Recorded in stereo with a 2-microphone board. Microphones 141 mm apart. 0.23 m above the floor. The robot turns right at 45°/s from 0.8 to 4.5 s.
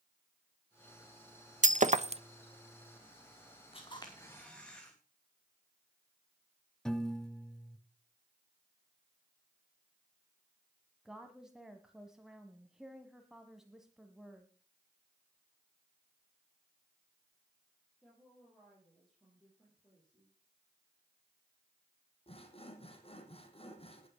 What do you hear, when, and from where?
1.6 s breaking glass: 65° right (ahead or behind), 0.5 m; by 2.2 s 45° right (ahead or behind), 0.5 m
3.7 s a camera shutter: 135° left, 3.5 m; by 4.9 s 170° left, 3.5 m
6.8 s a piano: 5° left (ahead or behind), 0.9 m
11.1 s a woman speaking: 5° right (ahead or behind), 1.3 m
18.0 s a woman speaking: centre (ahead or behind), 7.5 m
22.3 s sawing: 45° left (ahead or behind), 2.5 m